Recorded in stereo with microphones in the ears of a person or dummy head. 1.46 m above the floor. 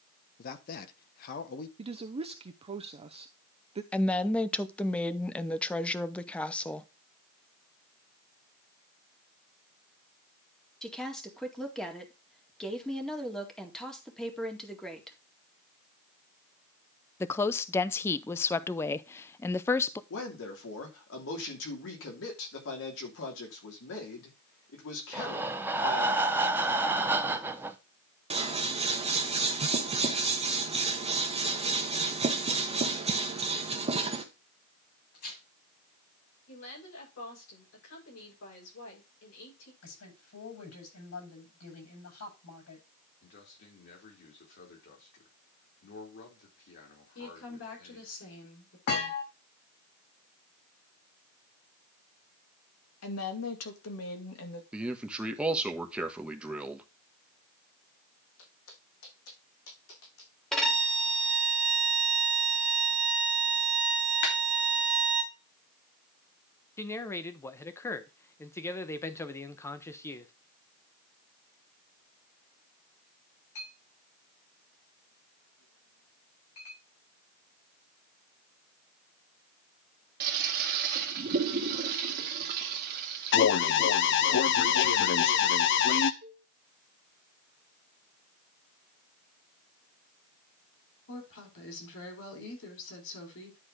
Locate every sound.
0.4 s a man speaking: 55° left (ahead or behind), 1.1 m
1.8 s a woman speaking: 35° right (ahead or behind), 0.6 m
3.9 s a woman speaking: 10° left (ahead or behind), 0.7 m
10.8 s a woman speaking: 5° left (ahead or behind), 2 m
17.2 s a woman speaking: 20° left (ahead or behind), 0.5 m
20.1 s a man speaking: 65° left (ahead or behind), 2.5 m
25.1 s breathing: 5° right (ahead or behind), 0.8 m
28.3 s scissors: 35° right (ahead or behind), 1.0 m
35.1 s tearing paper: 50° left (ahead or behind), 4.5 m
36.5 s a woman speaking: 65° left (ahead or behind), 7 m
39.8 s a woman speaking: 80° left, 8 m
43.2 s a man speaking: 55° left (ahead or behind), 3.5 m
47.1 s a woman speaking: 90° left, 5.5 m
48.9 s a thud: 55° left (ahead or behind), 3.5 m
53.0 s a woman speaking: 85° left, 2.5 m
54.7 s a man speaking: centre (ahead or behind), 1.2 m
58.4 s footsteps: 60° left (ahead or behind), 3.5 m; by 60.3 s 75° left (ahead or behind), 6 m
60.5 s a violin: centre (ahead or behind), 1.3 m
64.2 s a clap: 60° left (ahead or behind), 3 m
66.8 s a man speaking: 10° left (ahead or behind), 0.8 m
73.5 s a clink: 75° left (ahead or behind), 7 m
80.2 s a toilet flushing: 45° right (ahead or behind), 1.7 m
83.3 s an alarm: 50° left (ahead or behind), 0.5 m
86.2 s a cowbell: 40° right (ahead or behind), 2 m
91.1 s a woman speaking: 80° left, 4.5 m